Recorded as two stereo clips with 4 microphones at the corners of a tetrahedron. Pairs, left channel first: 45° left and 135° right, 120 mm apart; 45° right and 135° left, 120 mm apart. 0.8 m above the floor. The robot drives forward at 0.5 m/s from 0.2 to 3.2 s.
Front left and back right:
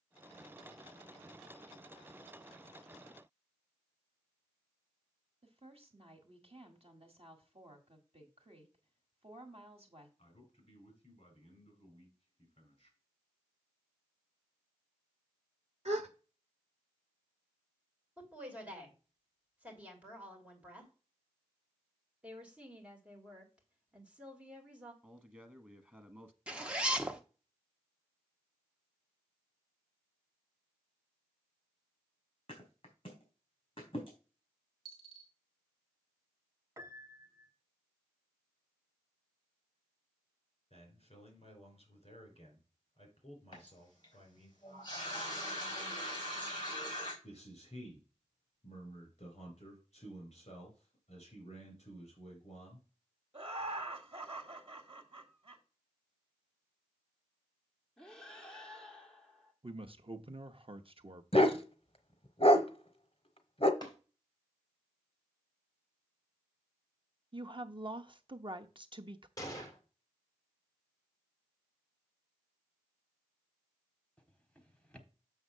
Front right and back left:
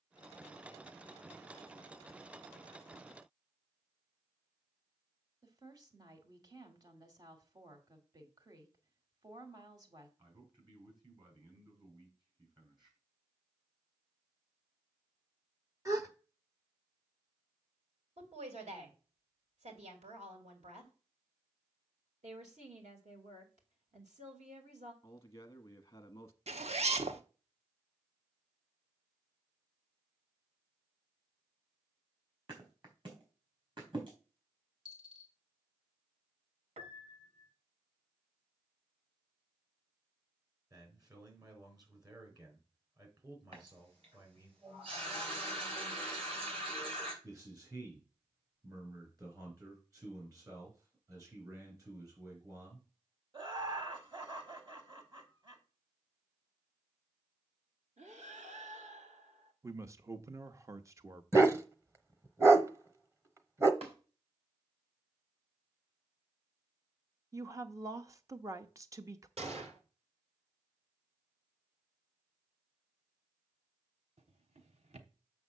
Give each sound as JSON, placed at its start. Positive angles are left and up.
{"t": 5.4, "sound": "a woman speaking", "azimuth_deg": -170, "distance_m": 1.8}
{"t": 10.2, "sound": "a man speaking", "azimuth_deg": 80, "distance_m": 4.0}
{"t": 15.8, "sound": "a gasp", "azimuth_deg": -165, "distance_m": 1.3}
{"t": 18.2, "sound": "a woman speaking", "azimuth_deg": 145, "distance_m": 3.0}
{"t": 22.2, "sound": "a woman speaking", "azimuth_deg": 145, "distance_m": 2.5}
{"t": 25.0, "sound": "a man speaking", "azimuth_deg": -75, "distance_m": 0.9}
{"t": 26.5, "sound": "a zipper", "azimuth_deg": 145, "distance_m": 0.9}
{"t": 32.5, "sound": "a thud", "azimuth_deg": 85, "distance_m": 3.5}
{"t": 34.9, "sound": "a dropped coin", "azimuth_deg": 180, "distance_m": 2.5}
{"t": 36.8, "sound": "a piano", "azimuth_deg": 160, "distance_m": 1.0}
{"t": 40.7, "sound": "a man speaking", "azimuth_deg": 75, "distance_m": 4.0}
{"t": 43.5, "sound": "a running tap", "azimuth_deg": 95, "distance_m": 3.5}
{"t": 47.2, "sound": "a man speaking", "azimuth_deg": 75, "distance_m": 3.5}
{"t": 53.3, "sound": "laughter", "azimuth_deg": 180, "distance_m": 2.5}
{"t": 58.0, "sound": "breathing", "azimuth_deg": 130, "distance_m": 1.6}
{"t": 59.6, "sound": "a man speaking", "azimuth_deg": -170, "distance_m": 0.8}
{"t": 61.3, "sound": "a dog barking", "azimuth_deg": 70, "distance_m": 0.9}
{"t": 63.8, "sound": "tapping", "azimuth_deg": 100, "distance_m": 3.0}
{"t": 67.3, "sound": "a woman speaking", "azimuth_deg": -170, "distance_m": 0.8}
{"t": 69.4, "sound": "a gunshot", "azimuth_deg": 105, "distance_m": 1.6}
{"t": 74.2, "sound": "a drawer", "azimuth_deg": 125, "distance_m": 1.1}